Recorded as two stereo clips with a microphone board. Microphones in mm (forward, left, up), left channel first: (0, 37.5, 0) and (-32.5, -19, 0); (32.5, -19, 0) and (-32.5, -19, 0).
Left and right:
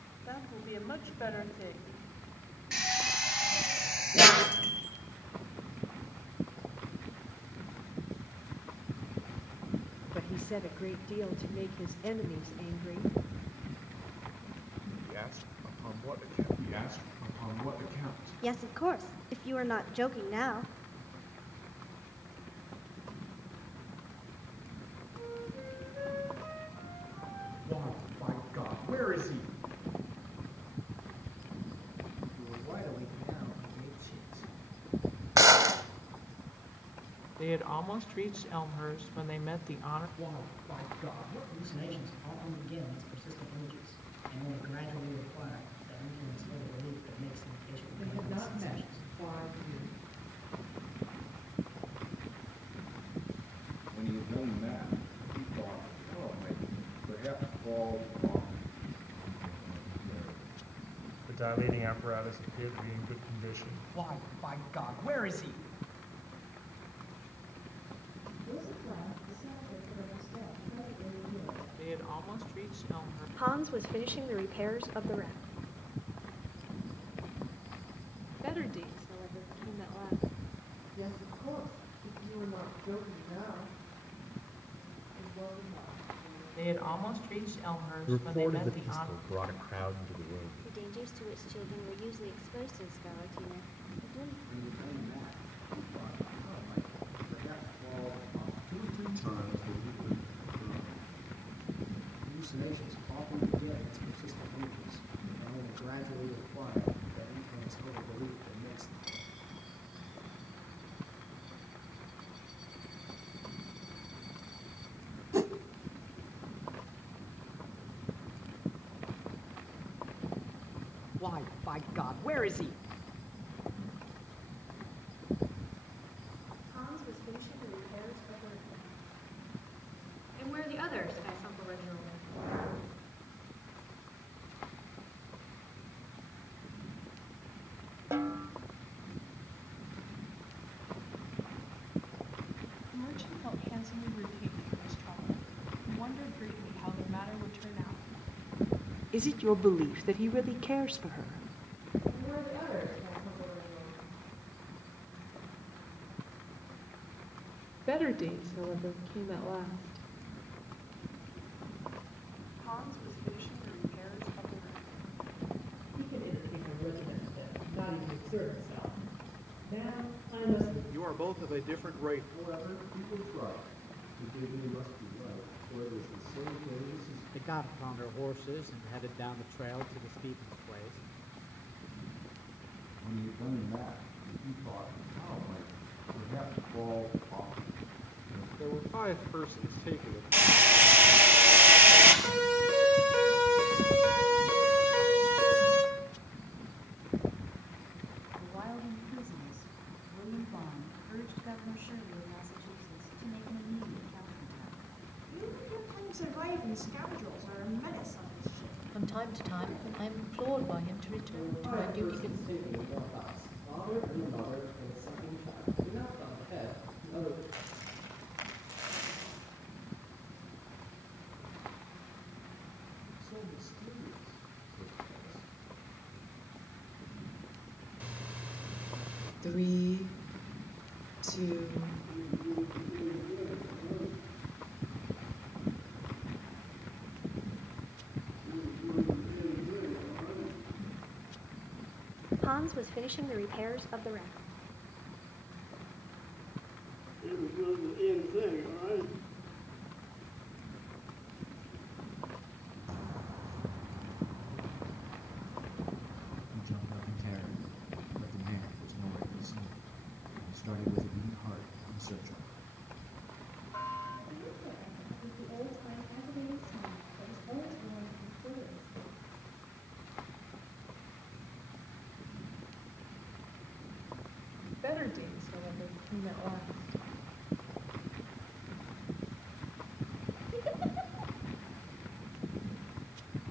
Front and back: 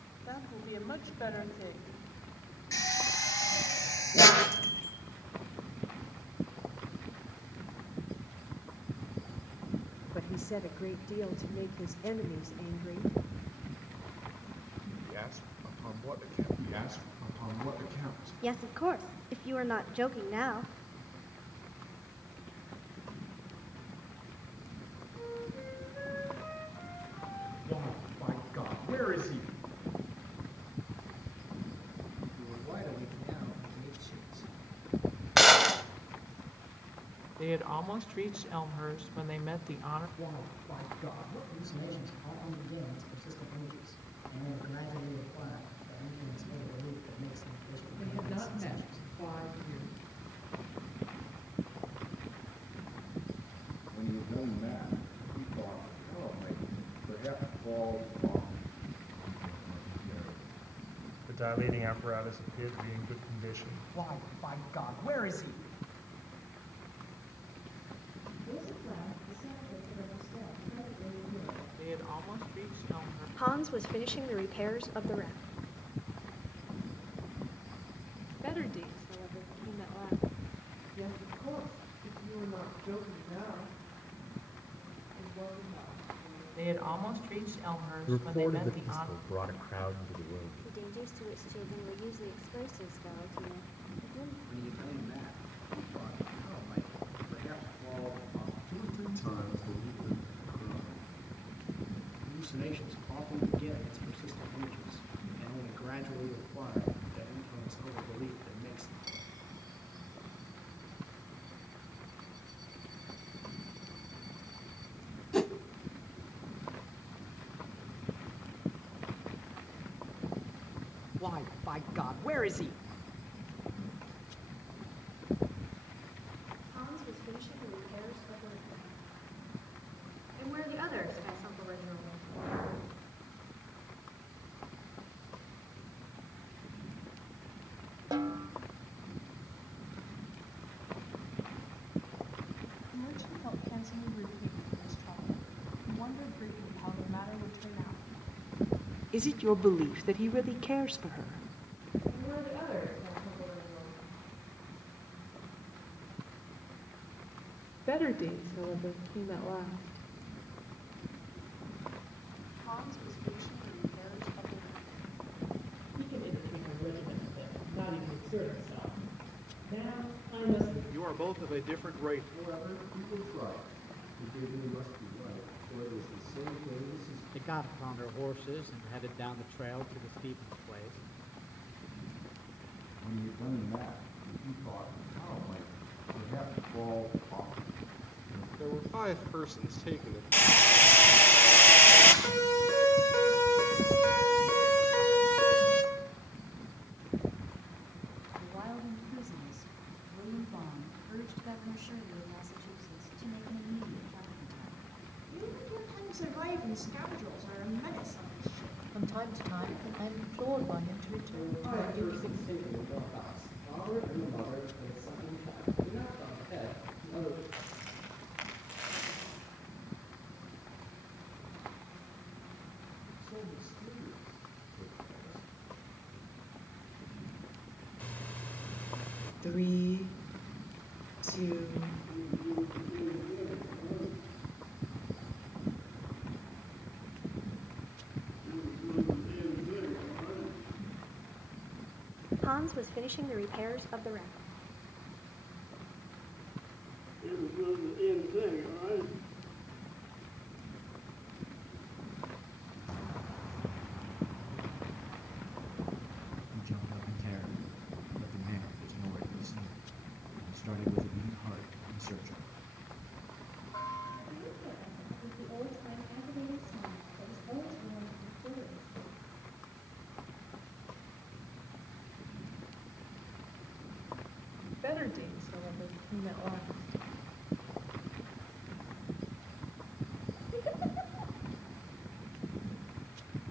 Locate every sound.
0.2 s a woman speaking: 20° left, 2.0 m
2.7 s a drill: 40° right, 6.5 m
4.4 s a bicycle bell: 50° right, 6.5 m
10.1 s a woman speaking: straight ahead, 1.9 m
15.0 s a man speaking: 155° right, 1.5 m
16.6 s a man speaking: 175° right, 4.5 m
18.4 s a woman speaking: 140° left, 1.1 m
25.1 s a flute: 85° right, 8.5 m
27.7 s a man speaking: 70° right, 7 m
32.4 s a man speaking: 165° right, 4.5 m
35.4 s a gunshot: 95° right, 1.2 m
37.4 s a woman speaking: 120° left, 1.0 m
40.2 s a man speaking: 45° right, 5 m
41.5 s a man speaking: 15° right, 6 m
48.0 s a woman speaking: 70° right, 7.5 m
53.9 s a man speaking: 45° right, 7 m
59.2 s a man speaking: 115° right, 3.5 m
61.3 s a man speaking: 150° right, 1.9 m
63.9 s a man speaking: 25° right, 3 m
68.5 s a woman speaking: 105° right, 6 m
71.8 s a woman speaking: 155° left, 1.3 m
73.4 s a woman speaking: 70° right, 1.1 m
78.4 s a woman speaking: 55° right, 1.4 m
81.0 s a woman speaking: 130° right, 9.5 m
85.2 s a woman speaking: 140° right, 8 m
86.6 s a woman speaking: 125° left, 3 m
88.1 s a man speaking: 35° right, 1.3 m
90.6 s a woman speaking: 15° right, 1.2 m
94.5 s a man speaking: 100° right, 5 m
98.7 s a man speaking: 55° right, 5.5 m
102.3 s a man speaking: 105° right, 3.5 m
109.0 s a dropped coin: 160° left, 4 m
115.3 s a whoosh: 85° right, 0.6 m
121.2 s a man speaking: 105° left, 1.3 m
126.7 s a woman speaking: 165° right, 8 m
130.4 s a woman speaking: 145° left, 5 m
132.2 s a whoosh: 110° right, 6 m
138.1 s a snare drum: 165° right, 0.8 m
142.9 s a woman speaking: 25° right, 3 m
149.1 s a woman speaking: 145° right, 0.8 m
152.1 s a woman speaking: 120° right, 9.5 m
157.9 s a woman speaking: 40° right, 1.4 m
162.6 s a woman speaking: 5° left, 2.5 m
166.0 s a woman speaking: 155° right, 9 m
170.9 s a man speaking: 130° right, 1.3 m
172.3 s a man speaking: 155° right, 4.5 m
177.3 s a man speaking: 50° left, 0.9 m
183.0 s a man speaking: 65° right, 3.5 m
188.6 s a man speaking: 95° left, 1.4 m
190.3 s hammering: 60° right, 2.5 m
192.2 s a siren: 45° right, 6.5 m; by 195.8 s 70° right, 3.5 m
198.4 s a woman speaking: straight behind, 3.5 m
205.3 s a woman speaking: 160° right, 5 m
208.9 s a woman speaking: 155° left, 2 m
211.3 s a man speaking: 75° right, 9 m
217.4 s a crack: 105° right, 9.5 m
223.2 s a man speaking: 110° right, 7 m
228.0 s breathing: 60° right, 1.6 m
229.4 s a woman speaking: 30° left, 1.6 m
232.1 s a man speaking: 75° right, 7.5 m
238.4 s a man speaking: 90° right, 6 m
242.4 s a woman speaking: 160° right, 0.9 m
247.2 s a man speaking: 170° left, 0.7 m
252.9 s footsteps: 75° right, 1.4 m; by 256.4 s 100° right, 5.5 m
256.5 s a man speaking: 150° right, 3.5 m
262.9 s a bell: 10° left, 1.9 m
264.3 s a woman speaking: 145° right, 9 m
269.0 s a snare drum: 75° right, 9 m
274.8 s a woman speaking: 150° right, 2 m
280.5 s a giggle: 45° right, 2.5 m